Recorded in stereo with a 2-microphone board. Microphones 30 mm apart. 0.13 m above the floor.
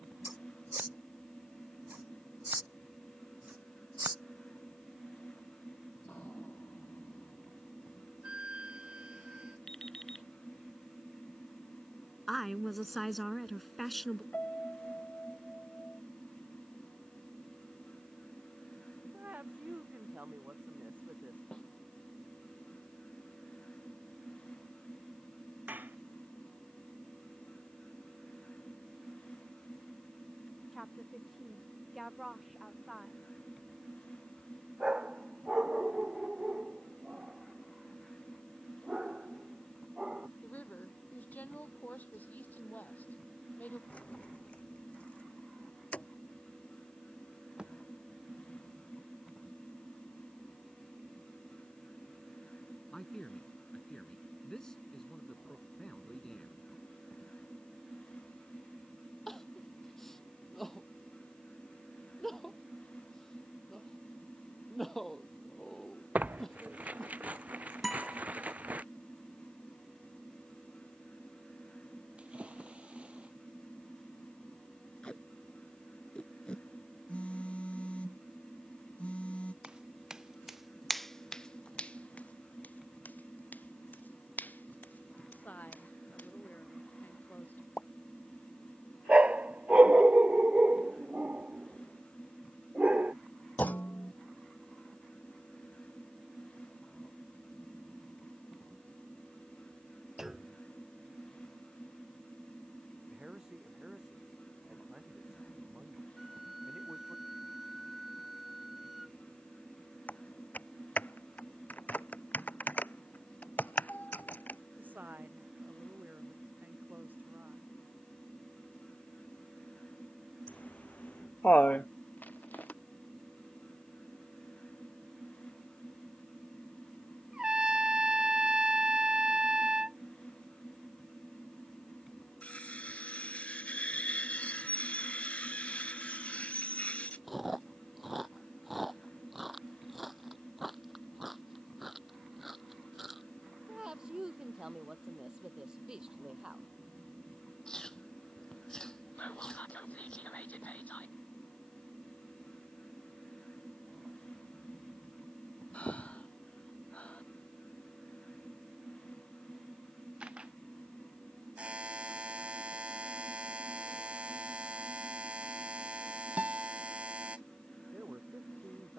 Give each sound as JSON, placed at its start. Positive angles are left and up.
{"t": 0.2, "sound": "scissors", "side_deg": -65}
{"t": 6.0, "sound": "dripping", "side_deg": 75}
{"t": 8.2, "sound": "a flute", "side_deg": -40}
{"t": 9.7, "sound": "an alarm clock", "side_deg": 15}
{"t": 12.3, "sound": "a woman speaking", "side_deg": 0}
{"t": 14.3, "sound": "a piano", "side_deg": 60}
{"t": 19.1, "sound": "a woman speaking", "side_deg": -70}
{"t": 21.5, "sound": "a snare drum", "side_deg": 35}
{"t": 25.7, "sound": "dishes clattering", "side_deg": -85}
{"t": 30.7, "sound": "a woman speaking", "side_deg": 0}
{"t": 34.8, "sound": "a dog barking", "side_deg": -30}
{"t": 40.4, "sound": "a woman speaking", "side_deg": 70}
{"t": 43.9, "sound": "keys jangling", "side_deg": 50}
{"t": 47.6, "sound": "a thud", "side_deg": -35}
{"t": 52.9, "sound": "a man speaking", "side_deg": 20}
{"t": 59.3, "sound": "crying", "side_deg": 10}
{"t": 66.2, "sound": "tearing paper", "side_deg": -60}
{"t": 67.8, "sound": "a guitar", "side_deg": 0}
{"t": 72.2, "sound": "a splash", "side_deg": -45}
{"t": 75.0, "sound": "tape being pulled", "side_deg": 35}
{"t": 77.1, "sound": "a phone buzzing", "side_deg": 45}
{"t": 79.6, "sound": "footsteps", "side_deg": -30}
{"t": 85.3, "sound": "a woman speaking", "side_deg": 70}
{"t": 87.8, "sound": "a pop", "side_deg": 40}
{"t": 89.1, "sound": "a dog barking", "side_deg": -50}
{"t": 93.6, "sound": "a clunk", "side_deg": 75}
{"t": 100.2, "sound": "a clunk", "side_deg": -15}
{"t": 103.1, "sound": "a man speaking", "side_deg": -20}
{"t": 106.2, "sound": "a flute", "side_deg": -10}
{"t": 110.1, "sound": "typing on a keyboard", "side_deg": 75}
{"t": 114.8, "sound": "a woman speaking", "side_deg": -80}
{"t": 120.5, "sound": "laughter", "side_deg": 60}
{"t": 122.2, "sound": "crushing", "side_deg": 75}
{"t": 127.3, "sound": "a trumpet", "side_deg": -30}
{"t": 132.4, "sound": "cutlery clinking", "side_deg": 50}
{"t": 137.3, "sound": "chewing", "side_deg": -5}
{"t": 143.7, "sound": "a woman speaking", "side_deg": -25}
{"t": 147.7, "sound": "chewing", "side_deg": 25}
{"t": 149.2, "sound": "whispering", "side_deg": 60}
{"t": 155.7, "sound": "breathing", "side_deg": 50}
{"t": 160.2, "sound": "a camera shutter", "side_deg": -40}
{"t": 161.6, "sound": "a buzzer", "side_deg": -45}
{"t": 166.4, "sound": "a guitar", "side_deg": -55}
{"t": 167.9, "sound": "a man speaking", "side_deg": -65}